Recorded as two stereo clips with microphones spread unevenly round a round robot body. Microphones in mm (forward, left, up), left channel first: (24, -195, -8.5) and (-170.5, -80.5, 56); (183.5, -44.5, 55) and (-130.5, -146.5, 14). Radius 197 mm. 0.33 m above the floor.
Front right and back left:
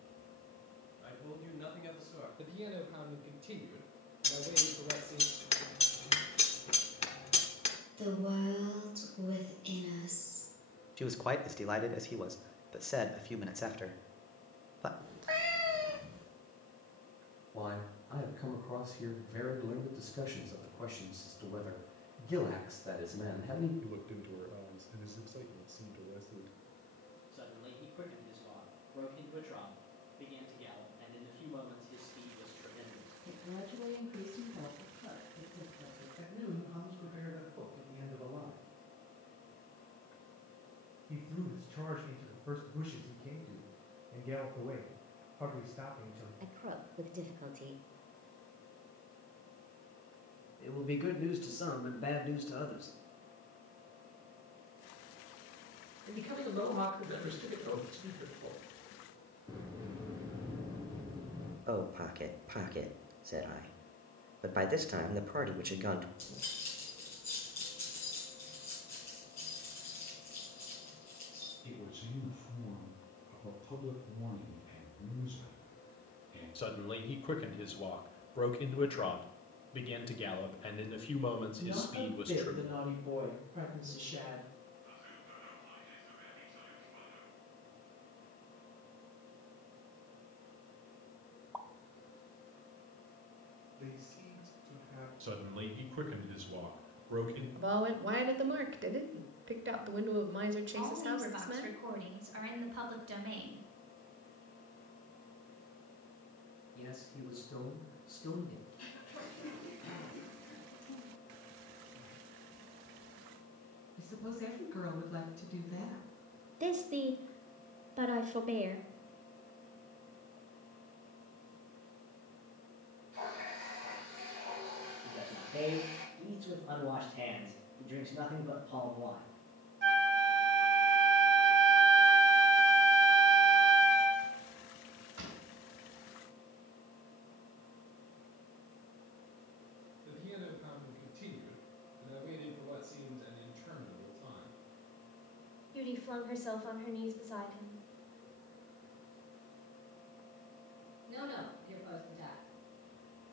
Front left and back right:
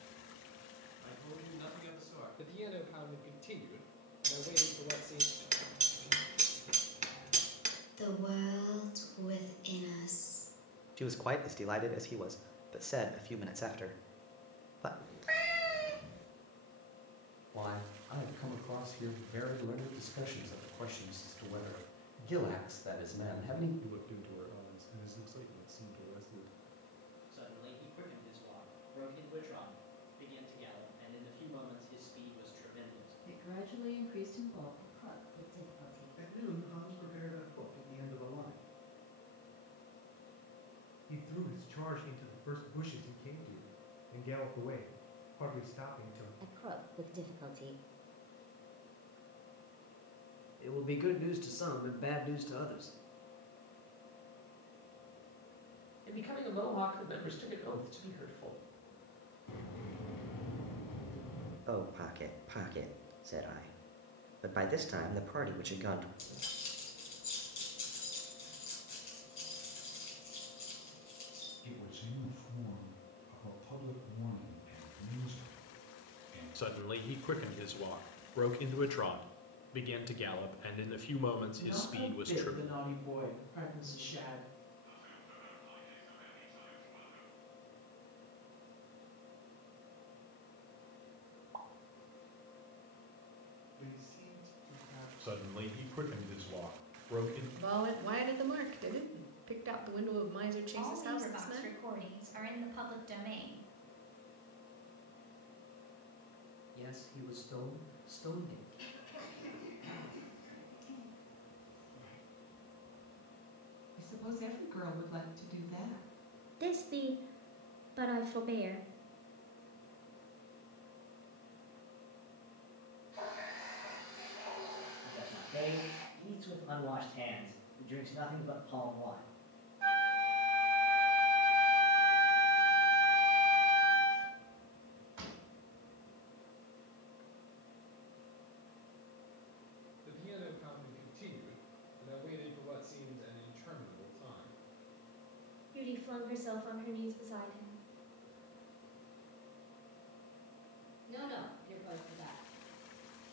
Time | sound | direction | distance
1.0 | a man speaking | 10° left | 3.5 m
2.4 | a man speaking | 80° left | 1.2 m
4.2 | scissors | 95° right | 1.3 m
8.0 | a woman speaking | 70° left | 1.5 m
11.0 | a man speaking | 85° right | 0.9 m
15.0 | a cat meowing | 105° left | 0.5 m
17.5 | a man speaking | 40° left | 2 m
23.8 | a man speaking | 170° right | 1.5 m
27.3 | a man speaking | 30° left | 5 m
33.2 | a woman speaking | 60° left | 3.5 m
34.8 | a woman speaking | 55° left | 3.5 m
36.2 | a man speaking | 55° left | 1.9 m
41.1 | a man speaking | 50° left | 1.1 m
46.4 | a woman speaking | 175° right | 0.9 m
50.6 | a man speaking | 10° right | 1.4 m
56.1 | a woman speaking | 95° left | 1.9 m
59.5 | a sliding door | 65° left | 0.9 m
61.7 | a man speaking | 160° right | 1.0 m
66.2 | keys jangling | 10° left | 5.5 m
71.6 | a man speaking | 45° left | 4 m
76.5 | a man speaking | 10° right | 1.1 m
81.6 | a woman speaking | 75° left | 4 m
84.8 | whispering | 145° left | 1.8 m
91.5 | a pop | 110° right | 0.9 m
93.8 | a man speaking | 95° left | 4.5 m
95.2 | a man speaking | 120° left | 1.1 m
97.5 | a woman speaking | straight behind | 1.2 m
100.7 | a woman speaking | 145° left | 1.8 m
106.8 | a man speaking | 5° left | 2.5 m
108.7 | throat clearing | 5° left | 2.5 m
114.0 | a woman speaking | 5° left | 4.5 m
116.6 | a woman speaking | 150° right | 1.2 m
123.1 | a running tap | 85° left | 5 m
125.0 | a man speaking | 90° left | 4.5 m
129.8 | a flute | 165° right | 1.3 m
135.2 | a pop | 155° left | 2.5 m
140.1 | a man speaking | 115° left | 1.8 m
145.7 | a woman speaking | 95° right | 1.6 m
151.1 | a woman speaking | 155° left | 4 m